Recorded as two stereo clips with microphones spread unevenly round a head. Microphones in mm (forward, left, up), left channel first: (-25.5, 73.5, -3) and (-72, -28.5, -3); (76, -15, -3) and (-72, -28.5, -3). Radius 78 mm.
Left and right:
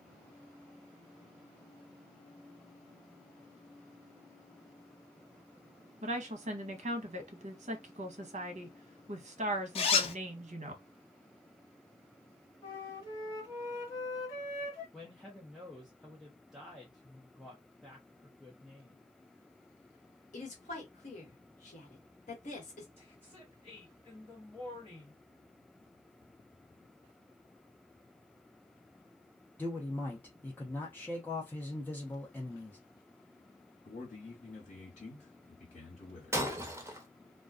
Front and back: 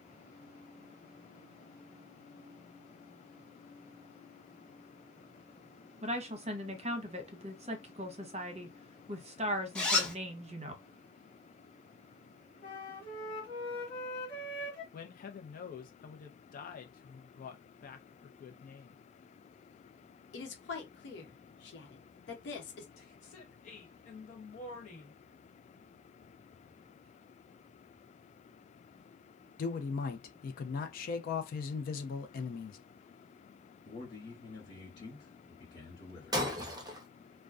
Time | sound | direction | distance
6.0 | a woman speaking | 125° right | 0.8 m
9.8 | a zipper | 85° left | 0.6 m
12.6 | a flute | 30° left | 1.4 m
14.9 | a man speaking | 25° right | 0.6 m
20.3 | a woman speaking | 20° left | 1.0 m
23.0 | a woman speaking | 35° right | 1.5 m
29.6 | a man speaking | 10° right | 0.5 m
33.9 | a man speaking | 50° left | 1.0 m
36.3 | breaking glass | 150° right | 0.6 m